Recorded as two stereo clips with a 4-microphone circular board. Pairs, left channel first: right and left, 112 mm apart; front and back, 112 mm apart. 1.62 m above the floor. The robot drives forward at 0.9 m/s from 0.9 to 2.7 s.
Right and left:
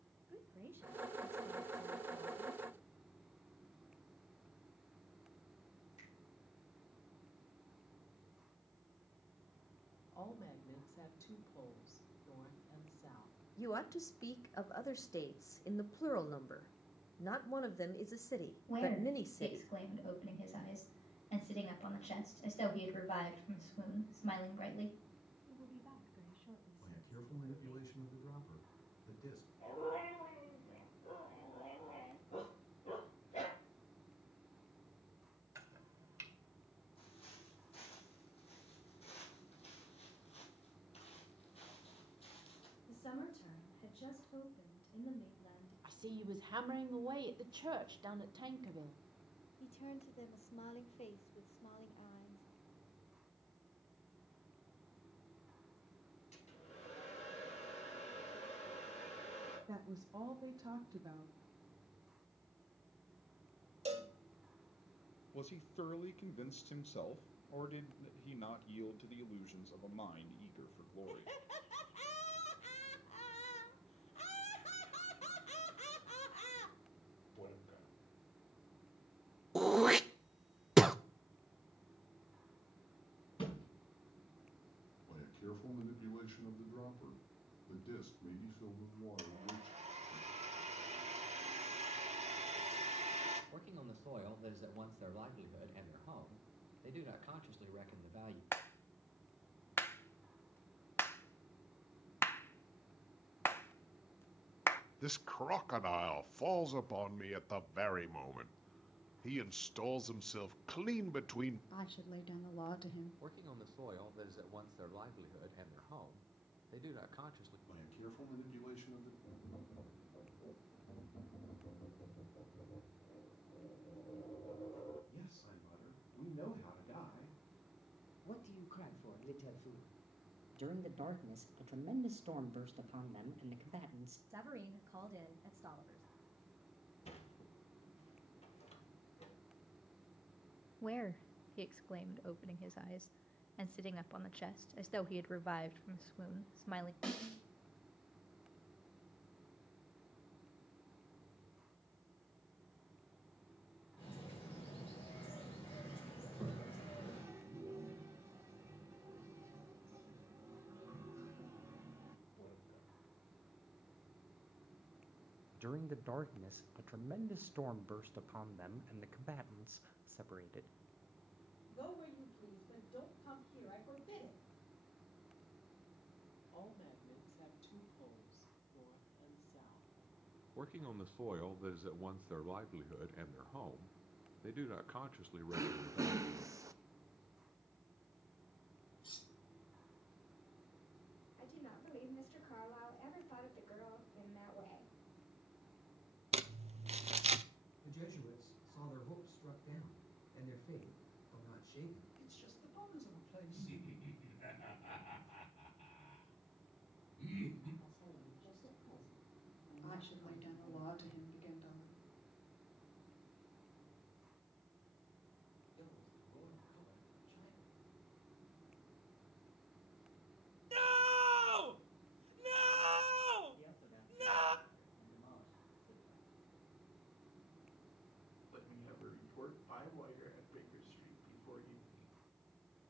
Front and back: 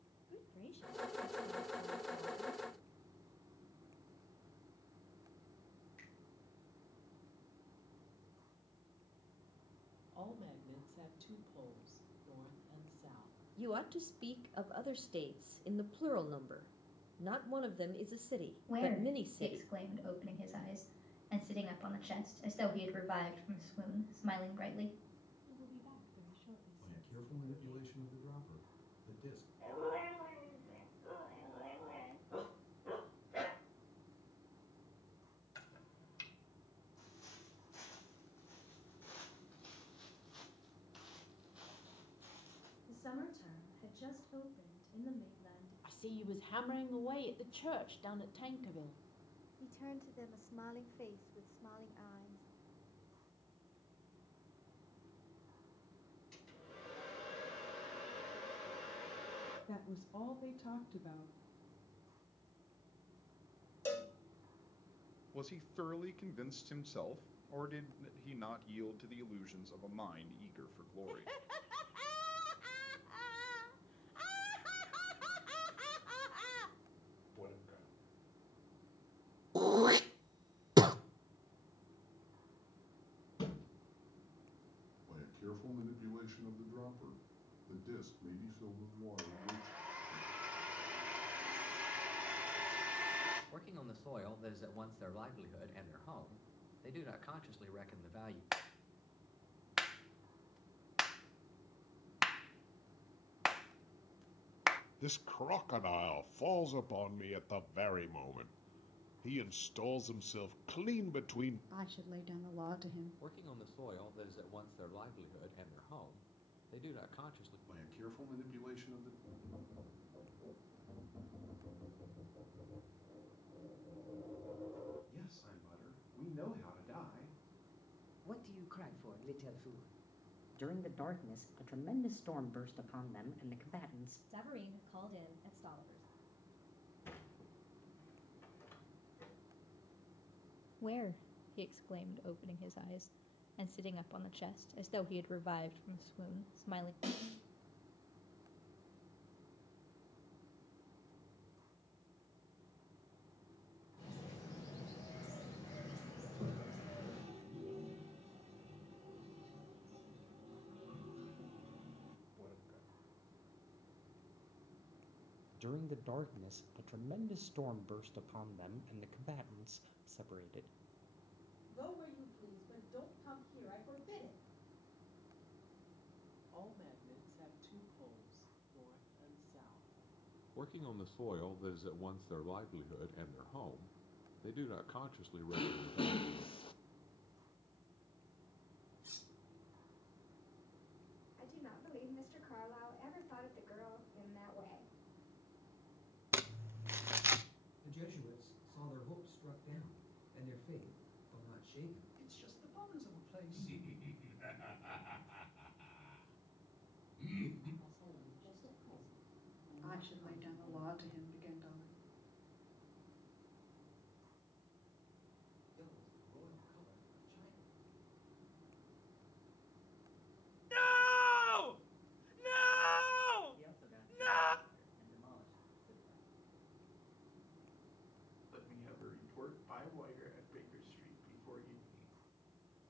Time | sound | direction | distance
0.3 | a woman speaking | 20° left | 1.9 m
6.0 | a finger snap | 80° right | 9 m
10.1 | a woman speaking | 155° right | 2.5 m
13.6 | a woman speaking | 145° right | 1.1 m
18.7 | a woman speaking | 95° right | 8 m
25.5 | a woman speaking | 175° left | 2.5 m
26.8 | a man speaking | 35° right | 7 m
29.6 | a dog barking | 90° right | 9 m
35.5 | chopping | 40° left | 1.7 m
37.0 | footsteps | 60° right | 6 m
42.9 | a woman speaking | 60° right | 3 m
45.8 | a woman speaking | 40° left | 1.4 m
49.6 | a woman speaking | 65° right | 1.1 m
56.3 | a hair dryer | 85° right | 9.5 m
59.7 | a woman speaking | 35° left | 1.6 m
63.9 | a cowbell | 70° left | 2 m
65.3 | a man speaking | 85° right | 1.2 m
71.1 | laughter | 80° right | 1.4 m
77.3 | a man speaking | 70° right | 4.5 m
79.5 | throat clearing | 175° left | 0.5 m
83.4 | a thud | 50° right | 5.5 m
85.1 | a man speaking | 125° right | 5 m
89.2 | a blender | 105° left | 1.7 m
93.5 | a man speaking | 90° left | 2.5 m
98.5 | a clap | 95° right | 0.7 m
105.0 | a man speaking | 5° right | 0.6 m
111.7 | a woman speaking | 135° right | 1.2 m
113.2 | a man speaking | 40° left | 1.2 m
117.7 | a man speaking | 95° right | 3.5 m
119.2 | tapping | 105° right | 5 m
125.1 | a man speaking | 80° right | 3 m
128.2 | a man speaking | 85° right | 2.5 m
130.5 | a man speaking | 75° left | 2 m
134.3 | a woman speaking | 155° left | 1.5 m
137.1 | a sliding door | 70° right | 1.4 m
140.8 | a woman speaking | 10° right | 0.6 m
147.0 | a snare drum | 170° right | 3.5 m
154.0 | a bird | 55° right | 7.5 m
156.2 | a toilet flushing | 160° left | 1.6 m
162.4 | a man speaking | 105° right | 1.9 m
165.6 | a man speaking | 160° left | 0.9 m
171.7 | a woman speaking | 50° right | 5 m
176.5 | a woman speaking | 115° right | 3 m
180.6 | a man speaking | 15° left | 0.7 m
185.5 | throat clearing | 30° left | 0.6 m
189.0 | cutlery clinking | 115° right | 1.4 m
191.4 | a woman speaking | 65° right | 8 m
196.3 | crumpling | 110° left | 0.6 m
197.8 | a man speaking | 35° right | 7 m
202.2 | a man speaking | 85° right | 9.5 m
203.5 | laughter | 90° right | 10 m
207.8 | a woman speaking | 55° right | 3.5 m
209.8 | a woman speaking | 110° right | 4 m
215.7 | a man speaking | 125° right | 6.5 m
220.7 | a scream | 75° left | 0.9 m
223.6 | a man speaking | 75° right | 3 m
228.5 | a man speaking | 90° right | 10 m